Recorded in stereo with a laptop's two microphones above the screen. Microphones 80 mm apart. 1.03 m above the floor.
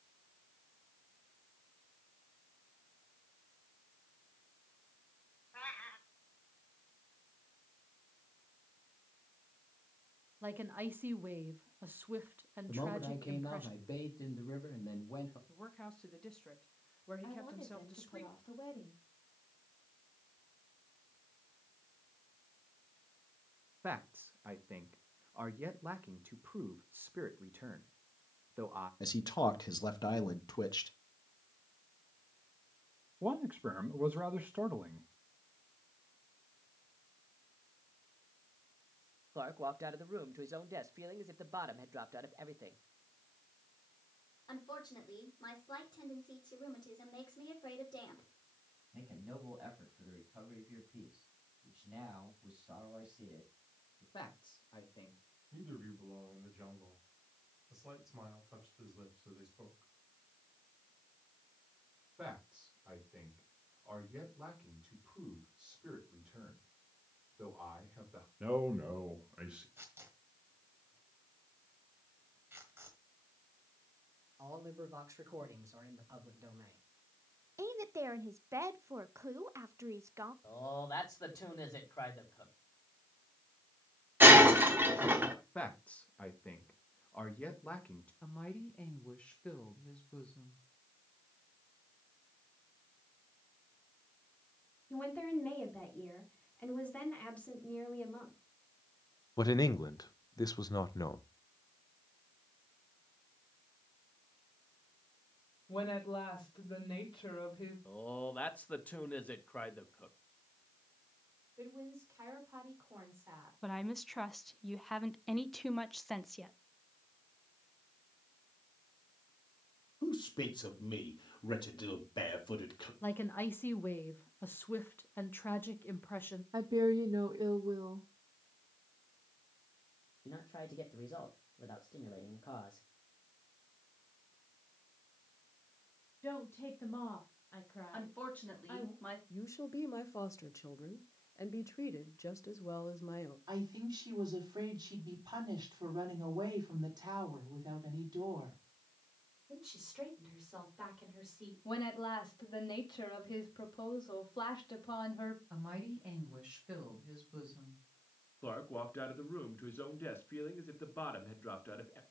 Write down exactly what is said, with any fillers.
Like an icy wave, a swift and The moment I tragic came out, I impression. bathed in the river and then went home. The workhouse to the district, where he I kept wanted himself them to put discreet. off the wedding. Facts, I think, are yet lacking to prove spirit return. Though I... As he talked, his left eyelid twitched. One experiment was rather startling. Clark walked out of the room to his own desk, feeling as if the bottom had dropped out of everything. Unfortunately, my slight tendency to rheumatism makes me afraid of damp. Make a noble effort for the recovery of your peace, which now, with sorrow I see it. The facts, I think. Neither of you belong in the jungle. A slight smile touched his lips as he spoke. Facts, I think, are yet lacking to prove spirit return. Though I have the... No, no, I see. All LibriVox recordings are in the public domain. Ain't it there in his bed for a clue after he's gone? Oh, that's the tune, is it? Cried the cook. Facts, I think, are yet lacking to... A mighty anguish filled his bosom. He went there in May of that year, and was then absent nearly a month. But in England, this was not known. When at last the nature of his... Oh, that's the tune, is it? Cried the cook. Goodwin's chiropody corn sap. But I mistrust you haven't any too much sense yet. Who speaks of me, wretched little barefooted c- Like an icy wave, a swift and tragic impression. I bear you no ill will. Do not try to get the result without stimulating the cause. Don't take them off, I cried. Unfortunately, I... my... You shall be my foster children, and be treated just as well as my own. I think she was afraid she'd be punished for running away from the tower without any door. Then she straightened herself back in her seat. When at last the nature of his proposal flashed upon her, a mighty anguish filled his bosom. Clark walked out of the room to his own desk, feeling as if the bottom had dropped out of...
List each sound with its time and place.
5.5 s a cat meowing: 20° left (ahead or behind), 2 m
10.4 s a woman speaking: 25° right (ahead or behind), 1.0 m
12.7 s a man speaking: 50° left (ahead or behind), 1.7 m
15.5 s a woman speaking: 10° left (ahead or behind), 1.1 m
17.2 s a woman speaking: 75° left (ahead or behind), 2 m
23.8 s a man speaking: 25° right (ahead or behind), 0.9 m
29.0 s a man speaking: 60° left (ahead or behind), 0.9 m
33.2 s a man speaking: 20° right (ahead or behind), 0.7 m
39.4 s a man speaking: 40° right (ahead or behind), 0.8 m
44.5 s a woman speaking: 65° left (ahead or behind), 3.5 m
48.9 s a man speaking: 10° right (ahead or behind), 5.5 m
54.1 s a man speaking: 80° left, 2.0 m
55.5 s a man speaking: 5° right (ahead or behind), 3.5 m
62.2 s a man speaking: 10° right (ahead or behind), 4 m
68.4 s a man speaking: 15° right (ahead or behind), 0.9 m
69.8 s tearing paper: 30° right (ahead or behind), 1.4 m
74.4 s a man speaking: 40° right (ahead or behind), 1.5 m
77.6 s a woman speaking: 35° right (ahead or behind), 0.7 m
80.4 s a man speaking: 50° left (ahead or behind), 3 m
84.2 s breaking glass: 25° right (ahead or behind), 1.0 m
85.5 s a man speaking: 15° left (ahead or behind), 1.0 m
88.2 s a woman speaking: 15° left (ahead or behind), 0.8 m
94.9 s a woman speaking: 20° left (ahead or behind), 2 m
99.4 s a man speaking: 55° left (ahead or behind), 0.5 m
105.7 s a woman speaking: 75° left (ahead or behind), 3 m
107.8 s a man speaking: 20° left (ahead or behind), 1.2 m
111.6 s a woman speaking: 35° right (ahead or behind), 2.5 m
113.6 s a woman speaking: 5° left (ahead or behind), 0.7 m
120.0 s a man speaking: 75° left (ahead or behind), 2.0 m
123.0 s a woman speaking: 25° left (ahead or behind), 0.8 m
126.5 s a woman speaking: 60° right (ahead or behind), 0.8 m
130.2 s a man speaking: 60° left (ahead or behind), 1.1 m
136.2 s a woman speaking: 30° left (ahead or behind), 1.3 m
137.9 s a woman speaking: 20° left (ahead or behind), 2.5 m
139.3 s a woman speaking: 40° left (ahead or behind), 0.9 m
143.5 s a man speaking: 60° right (ahead or behind), 3.5 m
149.5 s a woman speaking: 10° right (ahead or behind), 4.5 m
151.7 s a woman speaking: 70° left (ahead or behind), 2 m
155.5 s a woman speaking: 15° right (ahead or behind), 4.5 m
158.4 s a man speaking: 30° left (ahead or behind), 3 m